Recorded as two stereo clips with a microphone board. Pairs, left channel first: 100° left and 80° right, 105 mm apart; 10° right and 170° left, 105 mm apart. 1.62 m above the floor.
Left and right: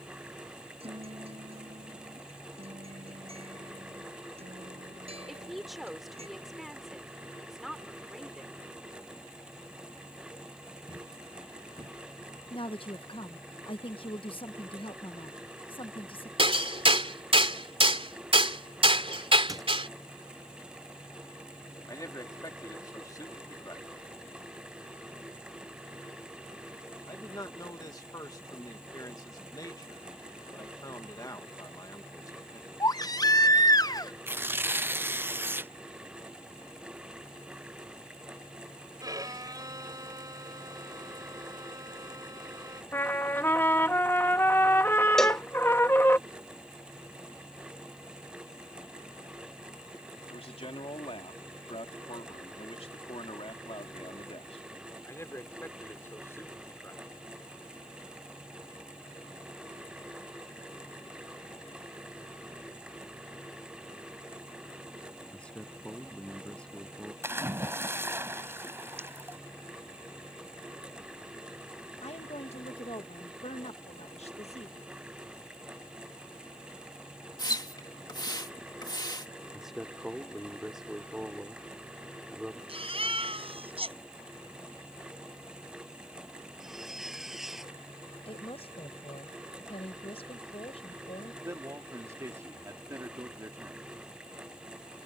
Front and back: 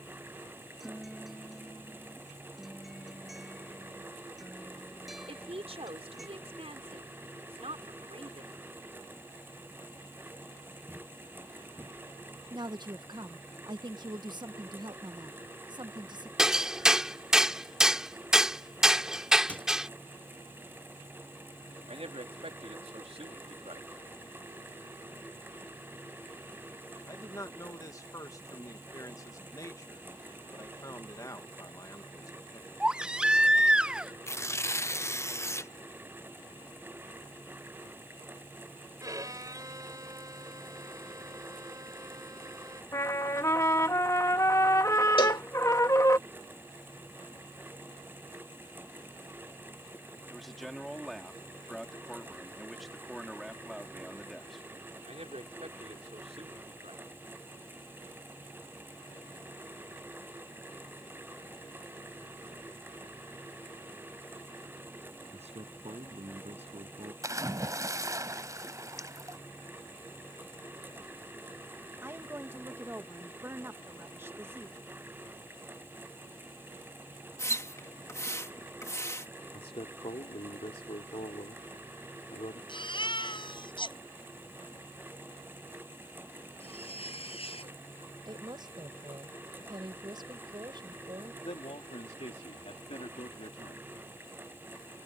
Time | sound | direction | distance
0.8 | a guitar | 100° right | ?
5.3 | a woman speaking | 170° right | ?
10.9 | a thud | 120° right | ?
12.5 | a woman speaking | 130° left | ?
16.4 | hammering | 105° right | ?
19.5 | a squeak | 70° right | ?
21.9 | a man speaking | 155° left | ?
27.1 | a man speaking | 45° left | ?
32.8 | a baby crying | 95° left | ?
34.3 | tearing paper | 30° right | ?
39.0 | a violin | 135° right | ?
42.9 | a trumpet | 40° left | ?
45.2 | a cowbell | 15° left | ?
50.3 | a man speaking | 80° left | ?
55.1 | a man speaking | 165° left | ?
65.3 | a man speaking | straight behind | ?
67.2 | a splash | 140° right | ?
72.0 | a woman speaking | 105° left | ?
77.4 | a splash | 50° left | ?
79.5 | a man speaking | 5° left | ?
82.7 | a baby crying | 50° right | ?
86.6 | a zipper | 10° left | ?
88.2 | a woman speaking | 125° left | ?
91.4 | a man speaking | 15° right | ?